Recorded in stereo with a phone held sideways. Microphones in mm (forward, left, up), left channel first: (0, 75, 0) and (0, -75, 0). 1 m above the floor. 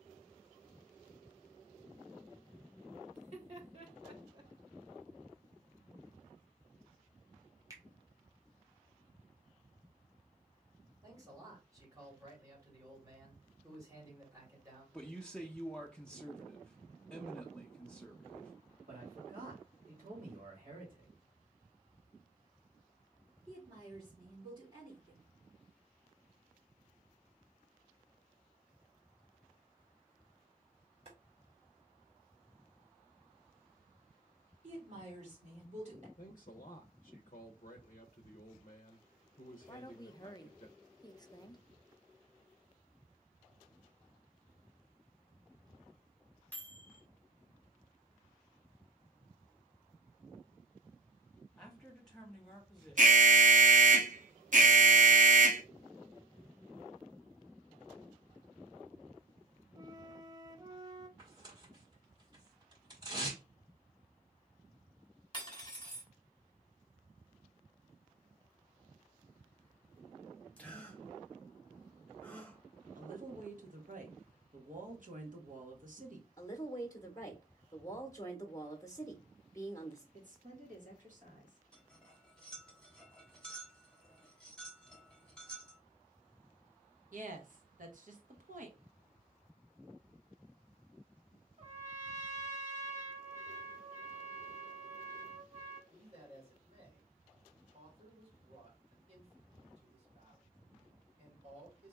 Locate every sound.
3.1 s laughter: 50° right (ahead or behind), 1.7 m; by 4.5 s 25° right (ahead or behind), 0.9 m
7.7 s a finger snap: 20° right (ahead or behind), 1.1 m
11.0 s a man speaking: 20° right (ahead or behind), 2 m
14.9 s a man speaking: 5° left (ahead or behind), 0.5 m
18.9 s a man speaking: 60° right (ahead or behind), 2.0 m
23.5 s a woman speaking: 30° right (ahead or behind), 2 m
31.1 s boiling: 45° right (ahead or behind), 2.5 m
34.6 s a woman speaking: 50° right (ahead or behind), 2.5 m
36.2 s a man speaking: 55° left (ahead or behind), 0.6 m
39.7 s a woman speaking: 25° left (ahead or behind), 0.5 m
46.5 s a microwave: 10° left (ahead or behind), 0.9 m
51.6 s a man speaking: centre (ahead or behind), 1.9 m
53.0 s an alarm: 60° right (ahead or behind), 0.8 m
59.8 s a flute: 25° right (ahead or behind), 0.5 m
61.2 s tearing paper: 30° right (ahead or behind), 2 m
65.3 s cutlery clinking: 30° left (ahead or behind), 1.0 m
70.6 s a gasp: 10° left (ahead or behind), 1.2 m
73.0 s a woman speaking: 60° right (ahead or behind), 1.1 m
76.4 s a woman speaking: 20° left (ahead or behind), 0.9 m
80.1 s a woman speaking: 60° right (ahead or behind), 1.8 m
81.7 s cutlery clinking: 5° left (ahead or behind), 1.3 m
87.1 s a woman speaking: 60° right (ahead or behind), 1.0 m
91.6 s a trumpet: 50° right (ahead or behind), 2.5 m
95.9 s a man speaking: 45° right (ahead or behind), 2.5 m